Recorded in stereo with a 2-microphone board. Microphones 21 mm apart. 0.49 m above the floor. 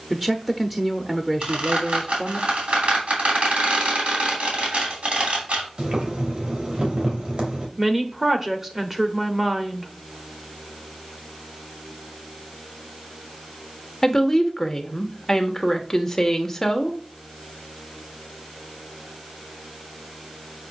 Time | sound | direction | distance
0.1 | a man speaking | 10° right (ahead or behind) | 0.8 m
1.4 | a squeak | 70° right (ahead or behind) | 3 m
5.8 | boiling | 45° right (ahead or behind) | 2 m
7.8 | a woman speaking | 10° right (ahead or behind) | 0.9 m
14.0 | a woman speaking | 10° left (ahead or behind) | 1.2 m